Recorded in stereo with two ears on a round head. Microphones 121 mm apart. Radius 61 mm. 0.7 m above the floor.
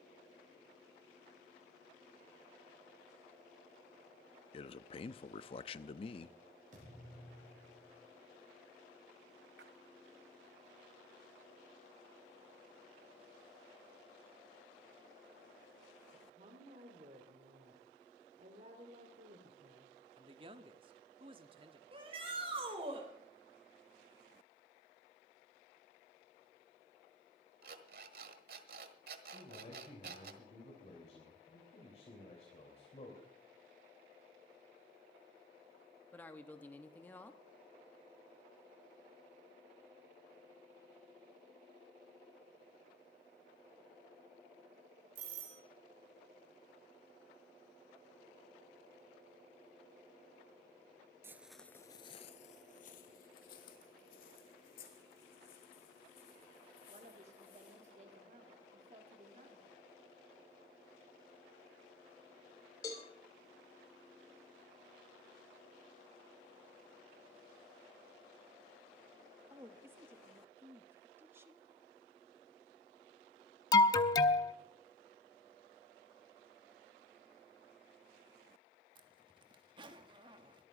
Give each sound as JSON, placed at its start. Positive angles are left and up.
{"t": 4.5, "sound": "a man speaking", "side_deg": 40, "distance_m": 0.5}
{"t": 6.7, "sound": "a thud", "side_deg": -50, "distance_m": 7.5}
{"t": 9.6, "sound": "a splash", "side_deg": -85, "distance_m": 1.8}
{"t": 16.1, "sound": "a woman speaking", "side_deg": -50, "distance_m": 1.7}
{"t": 20.2, "sound": "a man speaking", "side_deg": -35, "distance_m": 1.1}
{"t": 21.9, "sound": "a shout", "side_deg": -40, "distance_m": 2.5}
{"t": 27.6, "sound": "an alarm clock", "side_deg": -70, "distance_m": 1.5}
{"t": 29.3, "sound": "a man speaking", "side_deg": 45, "distance_m": 3.5}
{"t": 36.1, "sound": "a man speaking", "side_deg": 10, "distance_m": 1.0}
{"t": 45.1, "sound": "a doorbell", "side_deg": -60, "distance_m": 4.0}
{"t": 51.2, "sound": "footsteps", "side_deg": -15, "distance_m": 0.8}
{"t": 56.9, "sound": "a woman speaking", "side_deg": -45, "distance_m": 1.7}
{"t": 62.8, "sound": "a cowbell", "side_deg": 25, "distance_m": 3.0}
{"t": 69.5, "sound": "a woman speaking", "side_deg": -15, "distance_m": 1.1}
{"t": 73.7, "sound": "an alarm", "side_deg": 25, "distance_m": 0.8}
{"t": 79.0, "sound": "a zipper", "side_deg": -35, "distance_m": 1.3}